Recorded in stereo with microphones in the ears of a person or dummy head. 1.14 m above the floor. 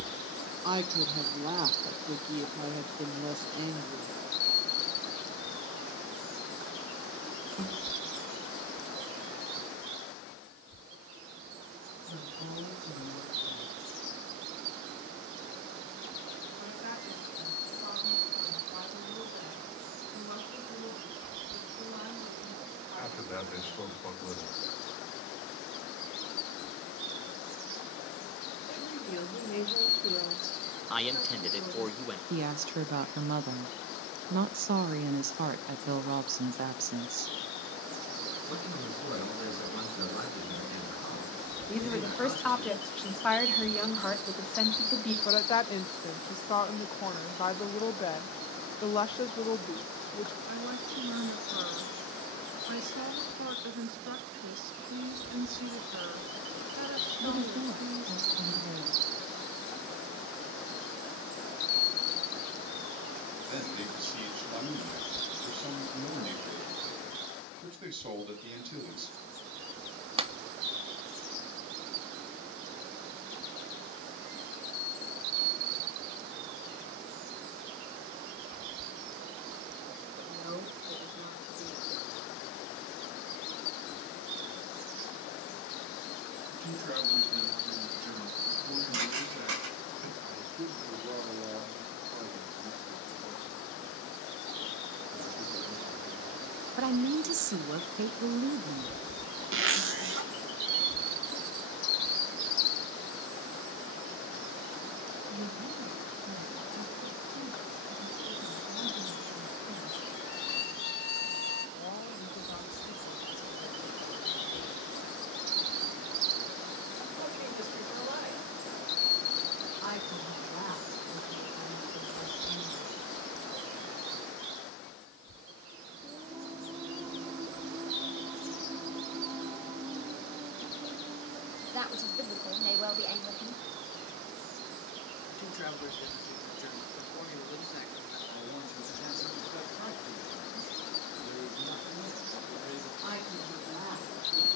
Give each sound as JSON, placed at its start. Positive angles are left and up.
{"t": 0.6, "sound": "a woman speaking", "side_deg": -20, "distance_m": 0.6}
{"t": 7.6, "sound": "a guitar", "side_deg": -40, "distance_m": 5.0}
{"t": 12.1, "sound": "a woman speaking", "side_deg": -90, "distance_m": 6.0}
{"t": 16.6, "sound": "a woman speaking", "side_deg": -55, "distance_m": 7.5}
{"t": 23.0, "sound": "a man speaking", "side_deg": 10, "distance_m": 4.0}
{"t": 28.7, "sound": "a woman speaking", "side_deg": 55, "distance_m": 3.5}
{"t": 30.9, "sound": "a man speaking", "side_deg": 5, "distance_m": 0.5}
{"t": 32.3, "sound": "a woman speaking", "side_deg": -55, "distance_m": 0.6}
{"t": 38.5, "sound": "a man speaking", "side_deg": -75, "distance_m": 9.5}
{"t": 41.7, "sound": "a woman speaking", "side_deg": 5, "distance_m": 1.9}
{"t": 45.2, "sound": "a woman speaking", "side_deg": 30, "distance_m": 0.6}
{"t": 50.5, "sound": "a woman speaking", "side_deg": -70, "distance_m": 1.1}
{"t": 57.2, "sound": "a woman speaking", "side_deg": -40, "distance_m": 1.3}
{"t": 63.5, "sound": "a man speaking", "side_deg": -30, "distance_m": 6.0}
{"t": 70.2, "sound": "a clap", "side_deg": -30, "distance_m": 0.8}
{"t": 80.2, "sound": "a woman speaking", "side_deg": -45, "distance_m": 4.0}
{"t": 86.5, "sound": "a man speaking", "side_deg": -55, "distance_m": 8.0}
{"t": 88.6, "sound": "dishes clattering", "side_deg": -85, "distance_m": 4.0}
{"t": 90.2, "sound": "a man speaking", "side_deg": -35, "distance_m": 3.0}
{"t": 96.8, "sound": "a woman speaking", "side_deg": -65, "distance_m": 0.5}
{"t": 99.5, "sound": "a zipper", "side_deg": -65, "distance_m": 1.4}
{"t": 105.3, "sound": "a woman speaking", "side_deg": -70, "distance_m": 2.0}
{"t": 110.3, "sound": "a violin", "side_deg": 60, "distance_m": 3.0}
{"t": 111.8, "sound": "a woman speaking", "side_deg": 70, "distance_m": 1.2}
{"t": 117.2, "sound": "a man speaking", "side_deg": -60, "distance_m": 5.5}
{"t": 119.8, "sound": "a woman speaking", "side_deg": -85, "distance_m": 5.0}
{"t": 126.0, "sound": "singing", "side_deg": -15, "distance_m": 3.5}
{"t": 131.7, "sound": "a woman speaking", "side_deg": -15, "distance_m": 1.4}
{"t": 135.3, "sound": "a man speaking", "side_deg": 65, "distance_m": 2.5}
{"t": 138.3, "sound": "a man speaking", "side_deg": -70, "distance_m": 8.5}
{"t": 143.0, "sound": "a woman speaking", "side_deg": -30, "distance_m": 10.0}